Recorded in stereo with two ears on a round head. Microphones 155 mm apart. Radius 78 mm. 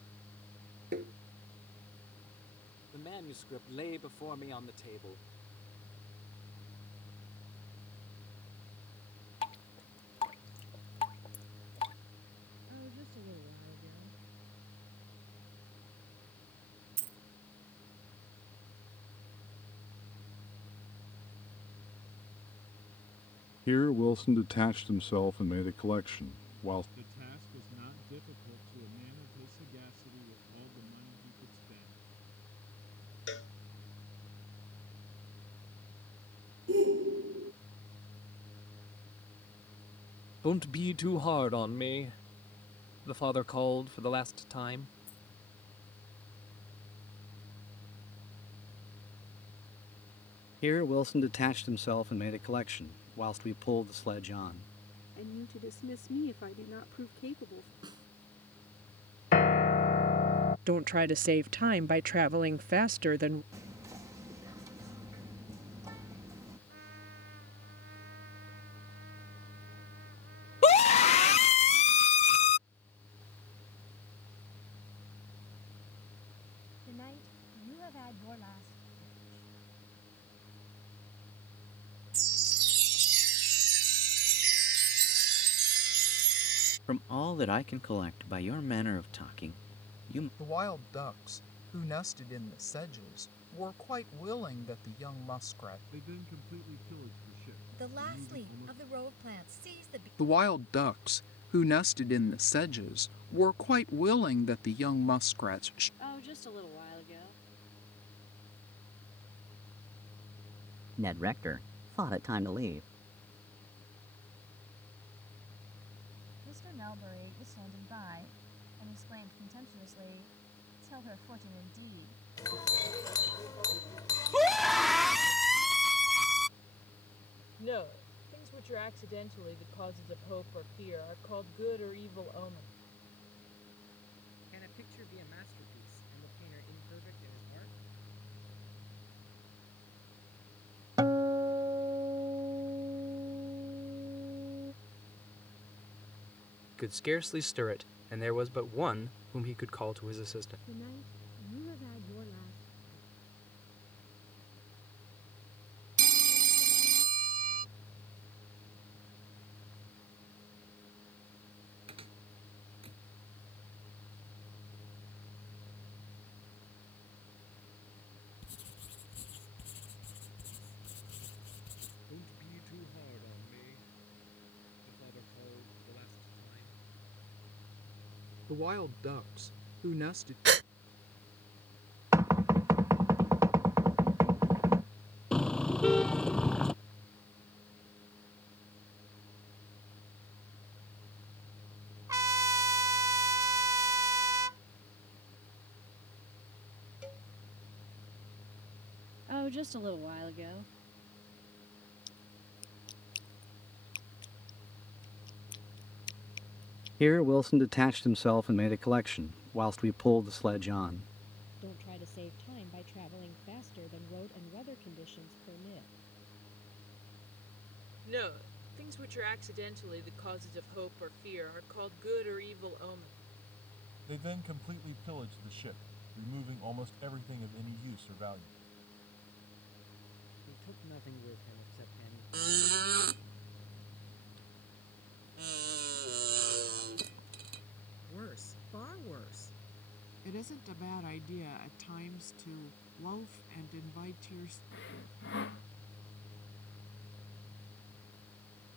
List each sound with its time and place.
0.9 s tapping: 55° right (ahead or behind)
2.9 s a man speaking: 30° left (ahead or behind)
9.4 s dripping: 30° left (ahead or behind)
12.7 s a woman speaking: 80° right
17.0 s a dropped coin: 60° right (ahead or behind)
23.7 s a man speaking: 30° left (ahead or behind)
27.0 s a man speaking: 55° right (ahead or behind)
33.3 s a cowbell: 75° left (ahead or behind)
36.7 s a shout: 90° right
40.4 s a man speaking: 25° left (ahead or behind)
45.1 s a dropped coin: 85° left
50.6 s a man speaking: 40° left (ahead or behind)
55.2 s a woman speaking: 70° left (ahead or behind)
57.8 s a snare drum: 25° right (ahead or behind)
59.3 s a piano: 45° left (ahead or behind)
60.7 s a woman speaking: 55° right (ahead or behind)
63.5 s whispering: 20° right (ahead or behind)
66.7 s a trumpet: 70° right (ahead or behind)
70.6 s a scream: 40° left (ahead or behind)
76.9 s a woman speaking: 20° left (ahead or behind)
82.1 s a chime: 70° right (ahead or behind)
86.9 s a man speaking: 35° left (ahead or behind)
90.4 s a woman speaking: 25° left (ahead or behind)
95.9 s a man speaking: 60° right (ahead or behind)
97.7 s a woman speaking: 65° right (ahead or behind)
100.2 s a woman speaking: 65° left (ahead or behind)
106.0 s a woman speaking: 45° left (ahead or behind)
111.0 s a man speaking: 20° right (ahead or behind)
116.5 s a woman speaking: 20° right (ahead or behind)
122.4 s a clink: 25° left (ahead or behind)
124.3 s a scream: centre (ahead or behind)
127.6 s a woman speaking: 40° left (ahead or behind)
134.5 s a man speaking: 80° left
141.0 s a guitar: 25° right (ahead or behind)
146.8 s a man speaking: 5° right (ahead or behind)
150.7 s a woman speaking: 20° left (ahead or behind)
156.0 s a phone ringing: 50° right (ahead or behind)
161.9 s a cupboard door: 35° right (ahead or behind)
168.4 s writing: 90° left
172.1 s a man speaking: 75° left (ahead or behind)
178.5 s a woman speaking: 65° right (ahead or behind)
180.4 s a gasp: 70° right (ahead or behind)
182.1 s knocking: 20° right (ahead or behind)
185.3 s a car horn: 5° left (ahead or behind)
192.1 s a trumpet: 20° right (ahead or behind)
197.0 s a cowbell: 5° right (ahead or behind)
199.3 s a woman speaking: 45° right (ahead or behind)
202.1 s a splash: 30° left (ahead or behind)
207.0 s a man speaking: centre (ahead or behind)
211.6 s a woman speaking: 40° left (ahead or behind)
218.1 s a woman speaking: 65° right (ahead or behind)
224.1 s a man speaking: 35° right (ahead or behind)
230.5 s a man speaking: 75° left (ahead or behind)
232.3 s a squeak: 60° right (ahead or behind)
238.1 s a woman speaking: 20° left (ahead or behind)
240.2 s a woman speaking: 55° left (ahead or behind)
244.7 s sawing: 75° left (ahead or behind)